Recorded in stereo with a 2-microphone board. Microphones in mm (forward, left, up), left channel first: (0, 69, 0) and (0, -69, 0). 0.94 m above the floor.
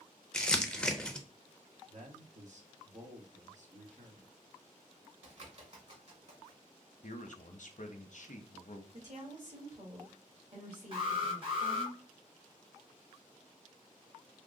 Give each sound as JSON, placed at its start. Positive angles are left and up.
{"t": 0.3, "sound": "crumpling", "side_deg": 5, "distance_m": 0.5}
{"t": 1.9, "sound": "a man speaking", "side_deg": -60, "distance_m": 1.2}
{"t": 5.2, "sound": "a bird", "side_deg": -55, "distance_m": 1.9}
{"t": 7.0, "sound": "a man speaking", "side_deg": 65, "distance_m": 0.7}
{"t": 8.9, "sound": "a woman speaking", "side_deg": -65, "distance_m": 1.6}
{"t": 10.9, "sound": "an alarm", "side_deg": -40, "distance_m": 1.7}